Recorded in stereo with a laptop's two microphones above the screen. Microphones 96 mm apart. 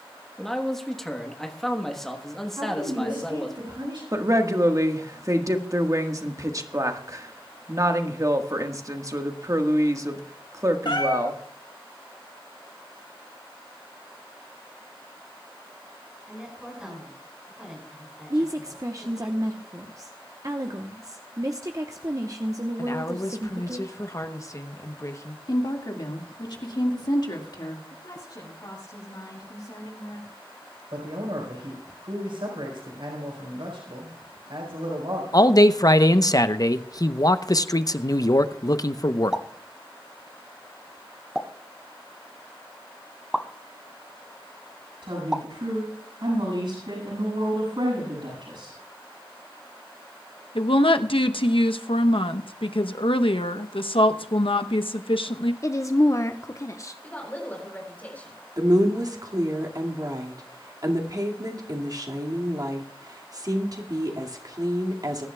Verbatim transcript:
When I was returned, I found myself as unsatisfied as I was before. But regularly, they dipped their wings in pitch black. Notting Hill, for instance, or the purlieus of Clerkenwell. These expressions are metaphors, allegories, mystic explanations in the world of significance. An hour was permitted for harnessing and breaking. In Barkerville, which became the center of terror. A question crossed his mind concerning her. But the owner of the heap clearly separates the animal from the vegetable, adds a little water. All day Friday and Saturday, he walked the streets of New York looking for work. Tell you the truth, I'm the least bit in the world afraid of the Duchess. It will not do to use for a month, because earlier the salts will not be sufficiently... It is more coquettish. You got little of a reputation. The moon was clear and bright, and the pavement in the shining light seemed to be as clean as a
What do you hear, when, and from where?
0.4 s a man speaking: 5° left (ahead or behind), 1.2 m
2.6 s a woman speaking: 60° right (ahead or behind), 8 m
4.1 s a woman speaking: 40° right (ahead or behind), 1.6 m
10.8 s a cat meowing: 60° left (ahead or behind), 3 m
16.3 s a woman speaking: 10° right (ahead or behind), 5.5 m
18.3 s a woman speaking: 40° right (ahead or behind), 0.9 m
22.8 s a woman speaking: 35° left (ahead or behind), 0.9 m
25.5 s a woman speaking: 50° left (ahead or behind), 2.0 m
27.9 s a woman speaking: 45° left (ahead or behind), 7.5 m
30.9 s a man speaking: 70° right (ahead or behind), 4.5 m
35.3 s a man speaking: 40° left (ahead or behind), 0.8 m
39.3 s a pop: 5° right (ahead or behind), 1.2 m
45.0 s a woman speaking: 75° right (ahead or behind), 7 m
50.5 s a woman speaking: 75° left (ahead or behind), 0.9 m
55.6 s a woman speaking: 35° left (ahead or behind), 0.8 m
57.0 s a woman speaking: 20° left (ahead or behind), 3.5 m
58.6 s a woman speaking: 45° right (ahead or behind), 2 m